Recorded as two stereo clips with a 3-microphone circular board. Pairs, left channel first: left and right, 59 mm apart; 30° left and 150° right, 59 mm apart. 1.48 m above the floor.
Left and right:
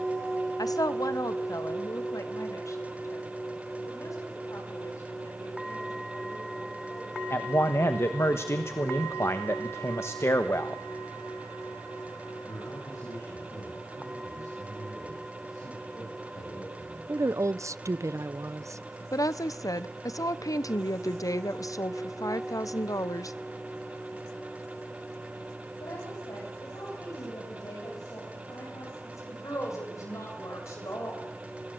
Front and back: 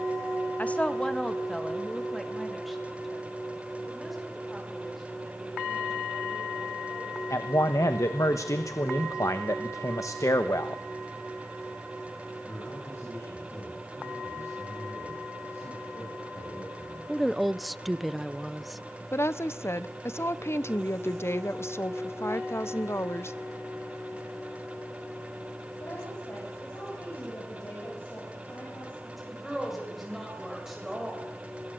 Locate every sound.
0.6 s a woman speaking: 90° left, 1.0 m; by 7.2 s 125° left, 10.5 m
7.3 s a man speaking: 50° left, 1.2 m
12.5 s a man speaking: 65° left, 7 m
17.1 s a woman speaking: 60° right, 0.6 m
19.1 s a woman speaking: 70° left, 0.9 m
25.8 s a woman speaking: 80° left, 8.5 m
29.0 s a woman speaking: 120° left, 7.5 m